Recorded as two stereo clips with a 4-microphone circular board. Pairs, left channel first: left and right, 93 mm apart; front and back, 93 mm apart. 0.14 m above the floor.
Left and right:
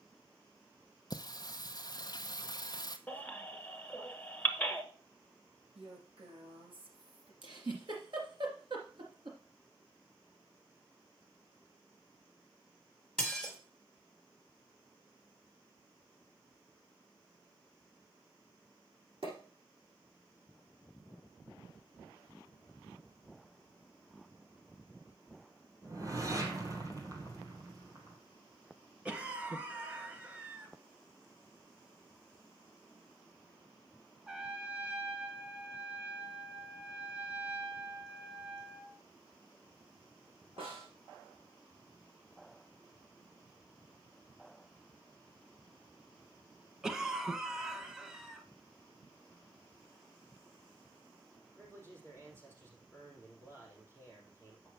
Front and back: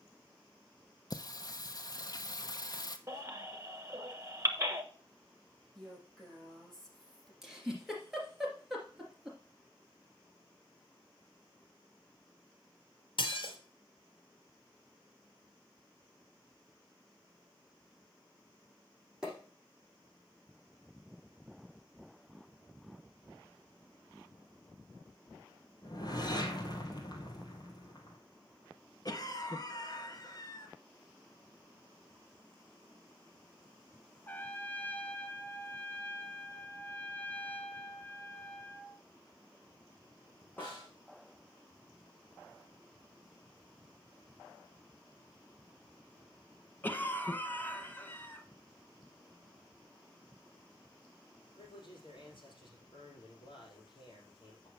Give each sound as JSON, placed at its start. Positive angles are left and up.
{"t": 1.1, "sound": "singing", "azimuth_deg": 45, "distance_m": 0.7}
{"t": 3.1, "sound": "a baby crying", "azimuth_deg": 150, "distance_m": 1.2}
{"t": 5.8, "sound": "a woman speaking", "azimuth_deg": -85, "distance_m": 5.0}
{"t": 7.4, "sound": "a giggle", "azimuth_deg": -95, "distance_m": 2.5}
{"t": 13.2, "sound": "dishes clattering", "azimuth_deg": 5, "distance_m": 1.8}
{"t": 19.2, "sound": "a pop", "azimuth_deg": -100, "distance_m": 6.5}
{"t": 25.8, "sound": "a whoosh", "azimuth_deg": -40, "distance_m": 1.8}
{"t": 29.1, "sound": "a cough", "azimuth_deg": -20, "distance_m": 1.8}
{"t": 34.3, "sound": "a trumpet", "azimuth_deg": -20, "distance_m": 1.1}
{"t": 40.6, "sound": "a snare drum", "azimuth_deg": -75, "distance_m": 5.0}
{"t": 46.8, "sound": "a cough", "azimuth_deg": -15, "distance_m": 1.2}
{"t": 51.4, "sound": "a man speaking", "azimuth_deg": -30, "distance_m": 4.5}